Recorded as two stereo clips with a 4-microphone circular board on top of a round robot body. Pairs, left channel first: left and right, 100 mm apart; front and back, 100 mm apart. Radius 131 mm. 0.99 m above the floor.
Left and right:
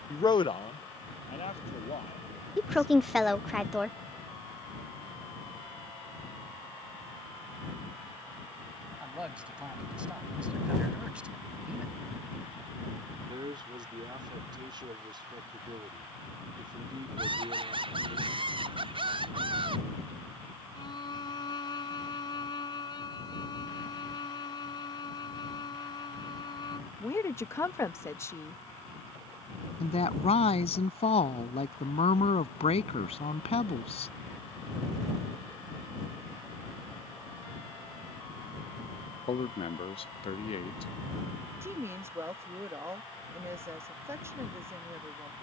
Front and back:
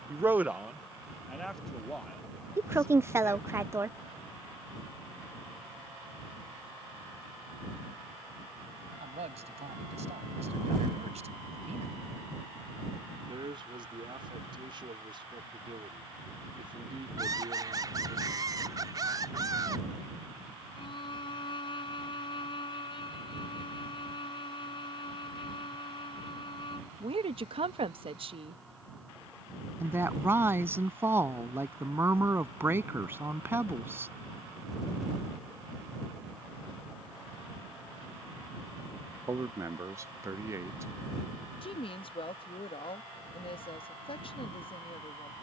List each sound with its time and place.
0.1 s a man speaking: 140° left; by 3.6 s 80° left
2.6 s a woman speaking: 175° right
9.0 s a man speaking: 170° right
13.3 s a man speaking: 140° right
17.2 s laughter: 125° right
20.8 s a violin: 40° left
27.0 s a woman speaking: 155° left
29.8 s a woman speaking: 110° left
39.3 s a man speaking: 120° left
41.6 s a woman speaking: 25° right